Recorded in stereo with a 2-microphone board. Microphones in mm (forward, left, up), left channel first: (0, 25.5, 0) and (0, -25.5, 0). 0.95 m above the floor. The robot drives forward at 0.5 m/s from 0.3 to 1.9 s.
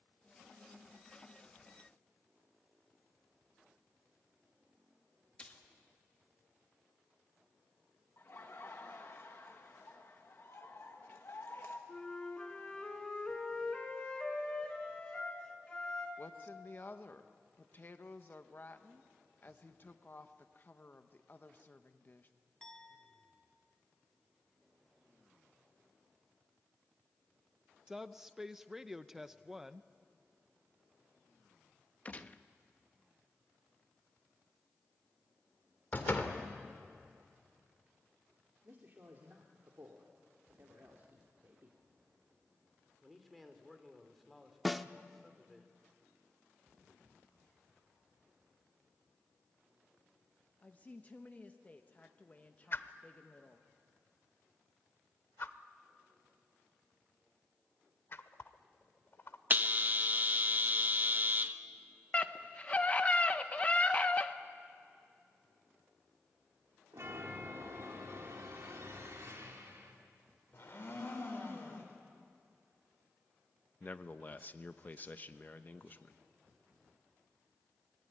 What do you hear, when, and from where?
5.4 s a splash: 25° left (ahead or behind), 2 m
8.2 s laughter: 50° left (ahead or behind), 1.3 m
11.9 s a flute: 15° left (ahead or behind), 3.5 m
16.2 s a woman speaking: 40° left (ahead or behind), 1.1 m
22.6 s a clink: 10° left (ahead or behind), 1.3 m
27.9 s a woman speaking: 10° right (ahead or behind), 0.7 m
32.0 s a gunshot: 30° left (ahead or behind), 0.7 m
35.9 s a door slam: 40° left (ahead or behind), 2 m
38.6 s a man speaking: 40° right (ahead or behind), 2 m
43.0 s a man speaking: centre (ahead or behind), 2 m
44.6 s a snare drum: centre (ahead or behind), 0.6 m
50.6 s a woman speaking: 30° left (ahead or behind), 1.1 m
52.7 s a whoosh: 45° left (ahead or behind), 0.9 m
59.5 s a bell: 40° right (ahead or behind), 0.9 m
62.1 s a scream: 25° left (ahead or behind), 1.0 m
66.9 s a chime: 65° right (ahead or behind), 2.5 m
70.5 s a blender: 45° left (ahead or behind), 4.5 m
73.8 s a man speaking: 35° left (ahead or behind), 0.8 m